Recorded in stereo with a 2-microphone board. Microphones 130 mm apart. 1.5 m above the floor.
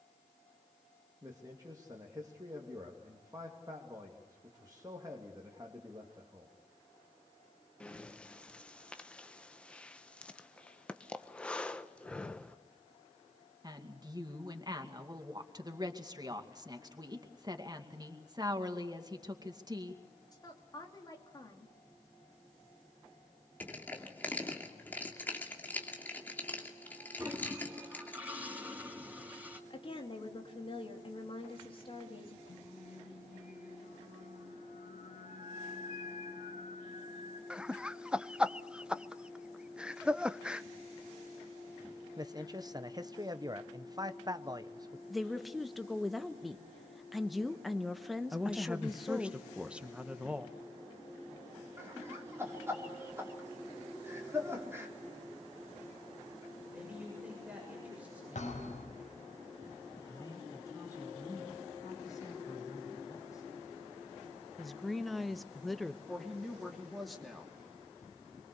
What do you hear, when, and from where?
1.2 s a man speaking: 30° right (ahead or behind), 2.5 m
7.8 s breathing: 10° left (ahead or behind), 1.0 m
13.6 s a woman speaking: 30° right (ahead or behind), 2 m
20.3 s a woman speaking: 30° left (ahead or behind), 3 m
23.6 s crushing: 15° left (ahead or behind), 2.5 m
27.2 s a toilet flushing: 15° right (ahead or behind), 2.5 m
29.7 s a woman speaking: 45° left (ahead or behind), 3 m
32.5 s singing: 80° left, 7.5 m
37.5 s laughter: 5° right (ahead or behind), 0.6 m
42.2 s a man speaking: 30° right (ahead or behind), 0.9 m
45.1 s a woman speaking: centre (ahead or behind), 1.1 m
48.3 s a woman speaking: 10° right (ahead or behind), 1.3 m
51.8 s laughter: 20° right (ahead or behind), 5 m
56.7 s a man speaking: 10° right (ahead or behind), 7 m
58.4 s a thud: 70° left (ahead or behind), 5 m
59.9 s a man speaking: 25° left (ahead or behind), 9 m
64.6 s a woman speaking: centre (ahead or behind), 1.1 m
66.1 s a woman speaking: centre (ahead or behind), 3 m